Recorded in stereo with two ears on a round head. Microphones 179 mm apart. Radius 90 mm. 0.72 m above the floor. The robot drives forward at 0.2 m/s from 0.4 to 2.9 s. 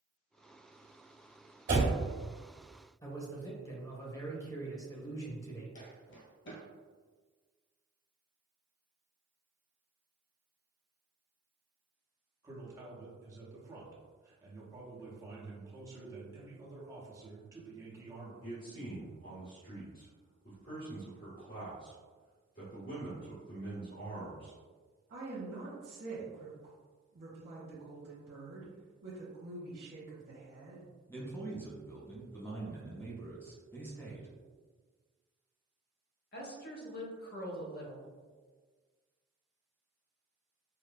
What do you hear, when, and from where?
1.7 s a door slam: 65° right (ahead or behind), 1.4 m; by 2.0 s 60° right (ahead or behind), 1.5 m
3.0 s a man speaking: 20° left (ahead or behind), 0.6 m
5.8 s footsteps: 60° left (ahead or behind), 1.3 m
12.4 s a man speaking: 15° right (ahead or behind), 1.0 m
18.4 s a man speaking: 50° left (ahead or behind), 1.6 m
25.1 s a woman speaking: 55° right (ahead or behind), 0.9 m
31.1 s a man speaking: 10° left (ahead or behind), 0.7 m
36.3 s a woman speaking: 50° left (ahead or behind), 0.7 m